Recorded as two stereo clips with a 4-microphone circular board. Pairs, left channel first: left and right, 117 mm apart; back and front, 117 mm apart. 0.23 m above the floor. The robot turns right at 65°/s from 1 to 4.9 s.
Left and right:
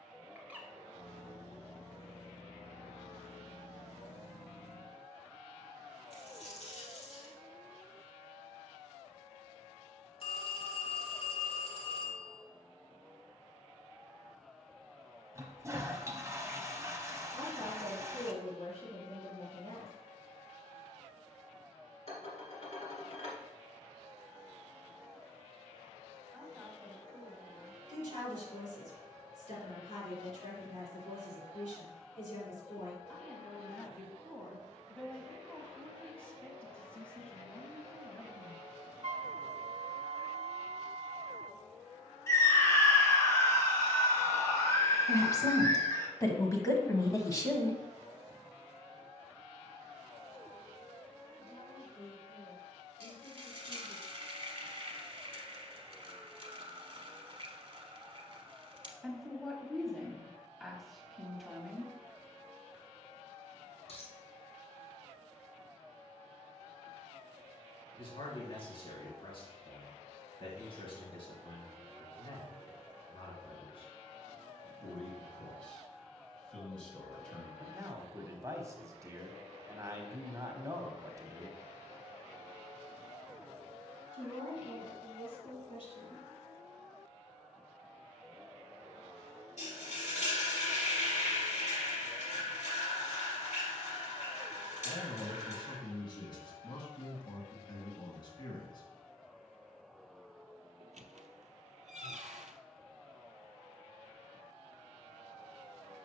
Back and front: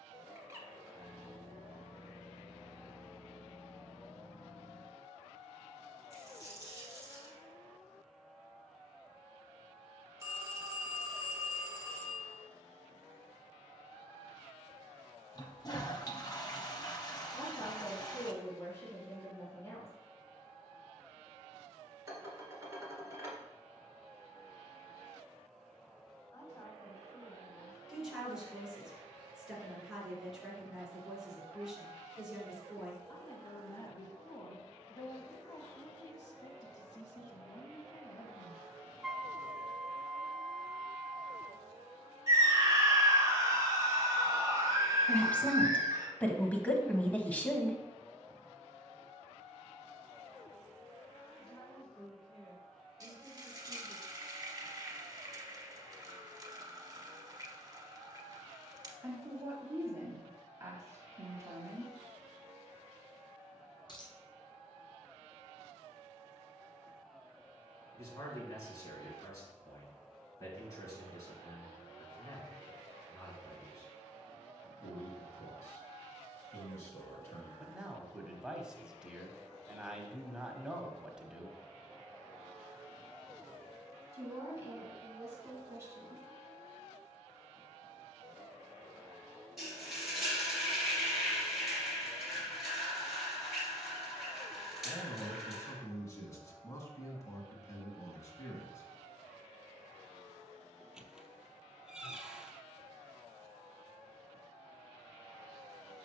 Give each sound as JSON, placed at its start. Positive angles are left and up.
{"t": 0.3, "sound": "a bird", "azimuth_deg": -30, "distance_m": 1.0}
{"t": 6.1, "sound": "a dropped coin", "azimuth_deg": 115, "distance_m": 2.5}
{"t": 10.2, "sound": "a phone ringing", "azimuth_deg": 60, "distance_m": 1.5}
{"t": 15.3, "sound": "a toilet flushing", "azimuth_deg": -145, "distance_m": 0.7}
{"t": 17.3, "sound": "a woman speaking", "azimuth_deg": 115, "distance_m": 3.0}
{"t": 22.1, "sound": "dishes clattering", "azimuth_deg": 65, "distance_m": 1.8}
{"t": 26.3, "sound": "a woman speaking", "azimuth_deg": -165, "distance_m": 1.7}
{"t": 27.9, "sound": "a woman speaking", "azimuth_deg": 85, "distance_m": 3.0}
{"t": 33.1, "sound": "a woman speaking", "azimuth_deg": 160, "distance_m": 1.1}
{"t": 39.0, "sound": "a flute", "azimuth_deg": -90, "distance_m": 0.6}
{"t": 42.3, "sound": "a scream", "azimuth_deg": 45, "distance_m": 1.9}
{"t": 45.1, "sound": "a woman speaking", "azimuth_deg": 115, "distance_m": 1.0}
{"t": 51.4, "sound": "a woman speaking", "azimuth_deg": 100, "distance_m": 3.5}
{"t": 53.0, "sound": "frying", "azimuth_deg": -55, "distance_m": 0.7}
{"t": 59.0, "sound": "a woman speaking", "azimuth_deg": 0, "distance_m": 1.4}
{"t": 63.9, "sound": "a dropped coin", "azimuth_deg": 125, "distance_m": 1.6}
{"t": 67.9, "sound": "a man speaking", "azimuth_deg": 120, "distance_m": 2.5}
{"t": 74.8, "sound": "a man speaking", "azimuth_deg": 160, "distance_m": 1.2}
{"t": 77.6, "sound": "a man speaking", "azimuth_deg": -75, "distance_m": 1.0}
{"t": 84.1, "sound": "a woman speaking", "azimuth_deg": 65, "distance_m": 2.5}
{"t": 89.6, "sound": "frying", "azimuth_deg": 90, "distance_m": 2.5}
{"t": 94.8, "sound": "a man speaking", "azimuth_deg": 125, "distance_m": 1.7}
{"t": 100.8, "sound": "a squeak", "azimuth_deg": -85, "distance_m": 0.5}